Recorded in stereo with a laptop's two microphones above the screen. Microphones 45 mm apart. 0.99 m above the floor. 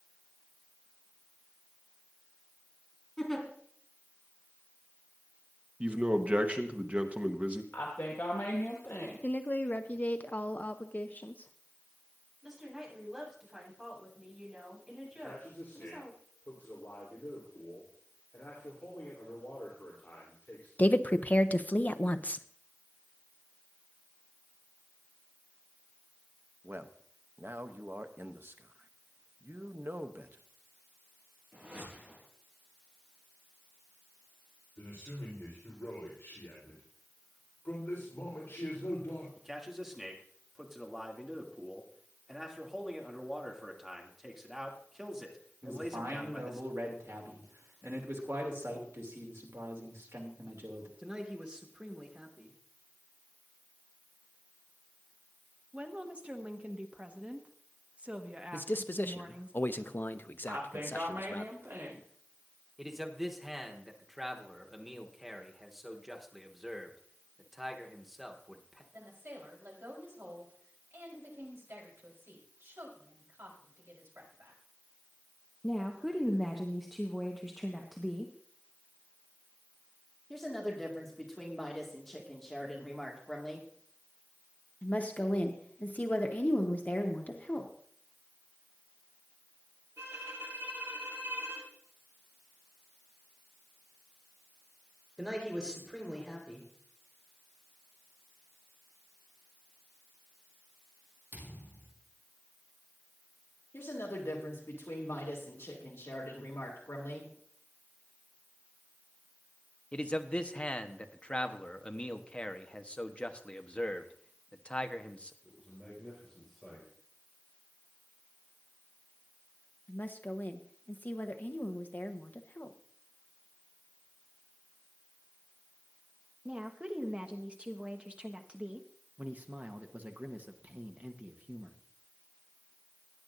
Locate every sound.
3.2 s a giggle: 10° left (ahead or behind), 3 m
5.8 s a man speaking: 30° right (ahead or behind), 0.9 m
7.7 s a woman speaking: 70° left (ahead or behind), 1.7 m
9.2 s a woman speaking: 35° left (ahead or behind), 0.6 m
12.4 s a woman speaking: 10° right (ahead or behind), 8 m
15.1 s a man speaking: 50° left (ahead or behind), 3.5 m
20.8 s a woman speaking: 35° left (ahead or behind), 0.6 m
26.6 s a man speaking: 55° right (ahead or behind), 0.8 m
31.5 s a whoosh: 40° right (ahead or behind), 5 m
34.8 s a man speaking: 60° left (ahead or behind), 4 m
39.4 s a man speaking: 10° right (ahead or behind), 2.5 m
45.6 s a man speaking: 85° right, 2.5 m
51.0 s a man speaking: 30° right (ahead or behind), 1.2 m
55.7 s a woman speaking: 30° right (ahead or behind), 0.9 m
58.5 s a man speaking: 50° left (ahead or behind), 0.5 m
60.5 s a woman speaking: 70° right (ahead or behind), 4.5 m
62.8 s a man speaking: 5° right (ahead or behind), 1.0 m
68.9 s a woman speaking: 65° right (ahead or behind), 4 m
75.6 s a woman speaking: centre (ahead or behind), 1.2 m
80.3 s a woman speaking: 5° left (ahead or behind), 2 m
84.8 s a woman speaking: 40° left (ahead or behind), 0.9 m
90.0 s a violin: 70° right (ahead or behind), 6.5 m
95.2 s a man speaking: 20° right (ahead or behind), 4 m
101.3 s a thud: 75° right (ahead or behind), 4 m
103.7 s a woman speaking: 70° left (ahead or behind), 2.5 m
109.9 s a man speaking: 25° left (ahead or behind), 1.1 m
115.4 s a man speaking: 5° left (ahead or behind), 4.5 m
119.9 s a woman speaking: 45° left (ahead or behind), 1.0 m
126.5 s a woman speaking: 25° right (ahead or behind), 1.3 m
129.2 s a man speaking: 35° right (ahead or behind), 1.0 m